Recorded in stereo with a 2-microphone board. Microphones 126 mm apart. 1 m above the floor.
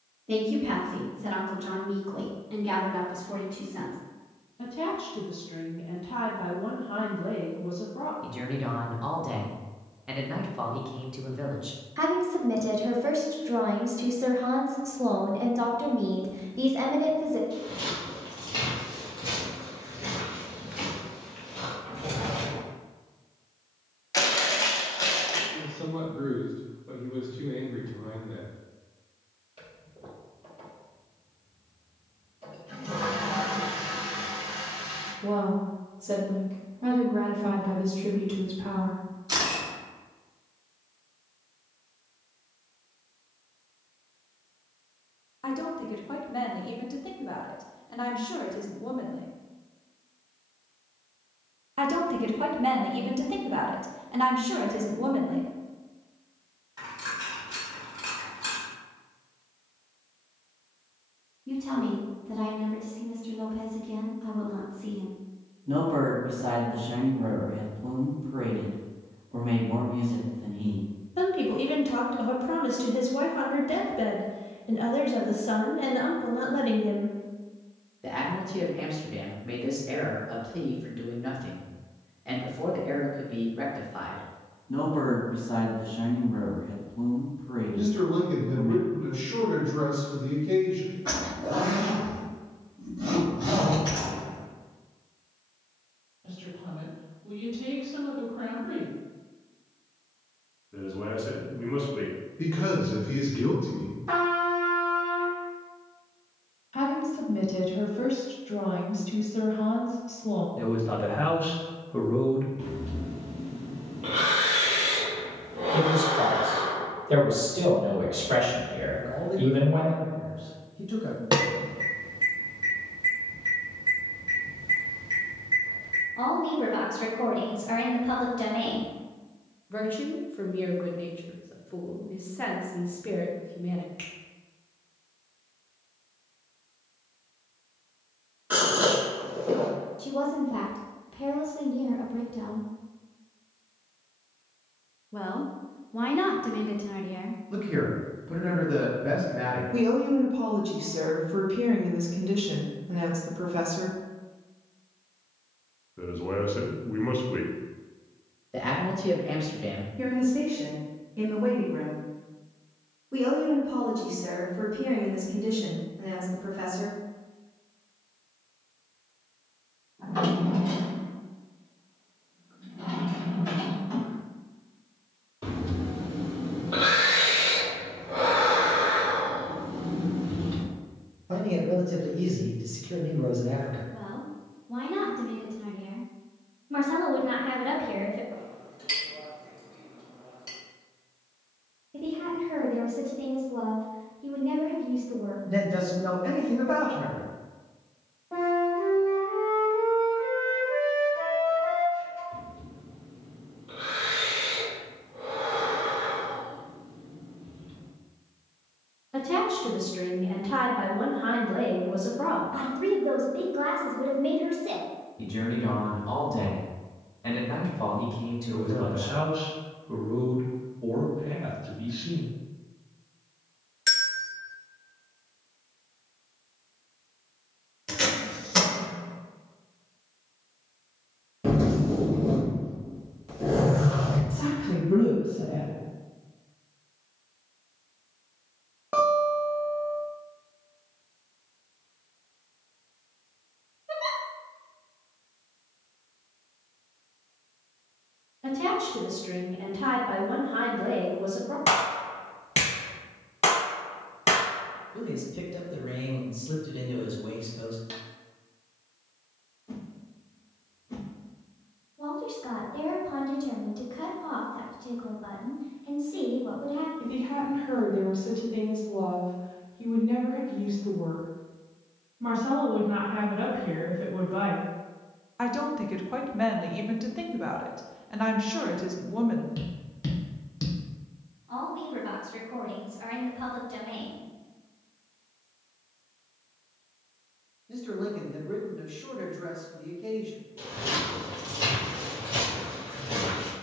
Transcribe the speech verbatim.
"Thank you, Patsy," said Uncle John, meekly, and gathered up his forty-two cents. Attached to the string, and tied by one hind leg, was a frog. He journeyed on all day, and at nightfall he came to a village. Having submitted her first drawings to Sir Hans Sloane and Doctor Mead, these eminent physicians He was somewhat bruised, but he was too angry to mind that. "Well," said Blake, rather gratified by this tribute to his power. "I don't think it quite manly even to think about it, and I'm sure it isn't womanly." "I don't think it quite manly even to think about it, and I'm sure it isn't womanly." "You tell me that I am never to see Mister Lopez again, I will not see him." No bird beside the shining river had plumed, paraded, or made more music than he. Some people even talked of a promise to his wife on her deathbed, and others of the son and uncle not letting him. The Admiralty of Amsterdam made this error a plea for doing nothing, and before the error could be rectified, no bird beside the shining river had plumed, paraded. Mister Lincoln had written a short address for the occasion. "Mister Clement, will you take some of the cranberry?" "That is why I said we must wait." "Because if he is guilty..." Having submitted her first drawings to Sir Hans Sloane, there was not a house, a road. It was false. There was still no expression here, even when the hairs. He took a All LibriVox recordings are in the public domain. Virtue, for mere good nature, is a fool, is sense and spirit of humanity. She was, in fact, perilously near a breakdown. "Well, why not, Dominga Thénardier?" "Look here, put it under the best matting." "We owe you an apology, sir, for appearing in this condition," announced the professor. "That is why I said we must wait." The Admiralty of Amsterdam. "Here in the station, in the waiting room." "We owe you an apology, sir, for appearing in this condition," announced the professor. "Finding it relatively easy to secure Negroes in Africa." "Well, why not, Dominga Thénardier?" "Marcella would not have it up here if it... If he hadn't heard there was such a thing as love, he would never have used the word." "Ned doesn't know anything about her." Attached to the string and tied by one hind leg was a frog. "Why, three of those big glasses would have made her sick." He journeyed on all day, and at nightfall he came to a village. There was not a house, a road, or path to be seen. "Sacré bleu," said Evan. Attached to the string and tied by one hind leg was a frog. Julius picked up the ring and slipped it into his waistcoat. Walter Scott thereupon determined to cut off that particular button and see what would happen. If he hadn't heard there was such a thing as love, he would never have used the word. Marcella would not have it up here if it would bite. "I don't think it quite manly even to think about it, and I'm sure it isn't womanly." All LibriVox recordings are in the public domain. Mister Lincoln had written a short address for the occasion.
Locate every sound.
0.3 s a woman speaking: 65° right (ahead or behind), 1.1 m; by 4.0 s 25° right (ahead or behind), 1.7 m
4.6 s a woman speaking: 55° left (ahead or behind), 1.0 m
8.2 s a man speaking: 5° right (ahead or behind), 0.6 m
12.0 s a woman speaking: 25° right (ahead or behind), 0.6 m
17.5 s footsteps: 40° right (ahead or behind), 1.9 m; by 21.8 s 5° left (ahead or behind), 1.5 m
21.9 s a drawer: 65° right (ahead or behind), 1.1 m
24.1 s chewing: 30° left (ahead or behind), 0.6 m
25.5 s a man speaking: centre (ahead or behind), 1.0 m
29.6 s a toilet flushing: 60° right (ahead or behind), 1.6 m
35.2 s a woman speaking: 75° right (ahead or behind), 1.3 m
39.3 s a camera shutter: 35° right (ahead or behind), 0.8 m
45.4 s a woman speaking: 40° left (ahead or behind), 0.5 m
51.8 s a woman speaking: 60° right (ahead or behind), 0.6 m
56.8 s a dropped coin: 35° right (ahead or behind), 1.3 m
61.5 s a woman speaking: centre (ahead or behind), 1.7 m
65.7 s a man speaking: 65° right (ahead or behind), 1.2 m
71.2 s a woman speaking: 65° left (ahead or behind), 0.7 m
78.0 s a man speaking: centre (ahead or behind), 0.9 m
84.7 s a man speaking: 40° left (ahead or behind), 1.4 m
87.8 s a man speaking: 75° right (ahead or behind), 1.9 m
91.0 s a zipper: 40° right (ahead or behind), 1.5 m
96.2 s a woman speaking: 70° right (ahead or behind), 1.9 m
100.7 s a man speaking: centre (ahead or behind), 1.5 m
102.4 s a man speaking: 20° left (ahead or behind), 0.7 m
104.1 s a trumpet: 25° right (ahead or behind), 1.3 m
106.7 s a woman speaking: 70° left (ahead or behind), 0.8 m
110.6 s a man speaking: 15° left (ahead or behind), 0.6 m
112.6 s breathing: 70° right (ahead or behind), 1.1 m
115.7 s a man speaking: 65° right (ahead or behind), 1.6 m
118.9 s a man speaking: 45° left (ahead or behind), 1.0 m
121.3 s an alarm: 40° right (ahead or behind), 0.6 m
126.2 s a woman speaking: 45° left (ahead or behind), 0.7 m
129.7 s a woman speaking: 15° left (ahead or behind), 0.6 m
134.0 s a finger snap: 15° left (ahead or behind), 1.0 m
138.5 s a gasp: 15° right (ahead or behind), 1.0 m
140.0 s a woman speaking: 55° left (ahead or behind), 0.9 m
145.1 s a woman speaking: 15° left (ahead or behind), 0.5 m
147.5 s a man speaking: 10° right (ahead or behind), 1.0 m
149.7 s a woman speaking: 60° right (ahead or behind), 0.7 m
156.0 s a man speaking: 15° left (ahead or behind), 0.5 m
158.5 s a man speaking: centre (ahead or behind), 1.2 m
160.0 s a woman speaking: 20° right (ahead or behind), 0.8 m
163.1 s a woman speaking: 25° right (ahead or behind), 1.8 m
170.0 s a drawer: 30° right (ahead or behind), 1.5 m
175.4 s breathing: 40° right (ahead or behind), 2.0 m
181.3 s a man speaking: 70° right (ahead or behind), 1.2 m
183.9 s a woman speaking: 5° right (ahead or behind), 0.5 m
186.7 s a woman speaking: 60° right (ahead or behind), 1.5 m
188.3 s a clink: 35° right (ahead or behind), 1.3 m
191.9 s a woman speaking: 75° right (ahead or behind), 0.6 m
195.5 s a man speaking: 5° right (ahead or behind), 0.8 m
198.3 s a flute: 10° right (ahead or behind), 1.6 m
202.3 s breathing: 60° right (ahead or behind), 1.8 m
209.1 s a woman speaking: centre (ahead or behind), 1.0 m
212.5 s a woman speaking: 60° right (ahead or behind), 0.6 m
215.2 s a man speaking: 30° left (ahead or behind), 1.3 m
218.4 s a man speaking: 35° right (ahead or behind), 1.3 m
223.9 s a bell: centre (ahead or behind), 1.4 m
227.9 s tape being pulled: 5° left (ahead or behind), 0.9 m
231.4 s a zipper: 65° right (ahead or behind), 1.5 m
234.3 s a woman speaking: 45° left (ahead or behind), 0.9 m
238.9 s a guitar: 15° right (ahead or behind), 0.6 m
243.9 s a giggle: 65° right (ahead or behind), 0.8 m
248.4 s a woman speaking: 80° right, 1.3 m
251.7 s a clap: 65° left (ahead or behind), 0.9 m
254.9 s a man speaking: 45° left (ahead or behind), 0.9 m
257.9 s a snare drum: 75° right (ahead or behind), 0.6 m
259.7 s a whoosh: 30° left (ahead or behind), 0.6 m
262.0 s a woman speaking: 35° left (ahead or behind), 0.9 m
267.0 s a woman speaking: 40° left (ahead or behind), 0.9 m
272.2 s a woman speaking: 65° right (ahead or behind), 1.8 m
275.4 s a woman speaking: 5° right (ahead or behind), 0.5 m
279.6 s tapping: 30° left (ahead or behind), 0.7 m
281.5 s a woman speaking: 45° right (ahead or behind), 2.0 m
287.7 s a man speaking: centre (ahead or behind), 1.3 m
290.6 s footsteps: 20° right (ahead or behind), 1.7 m; by 293.5 s 60° right (ahead or behind), 1.9 m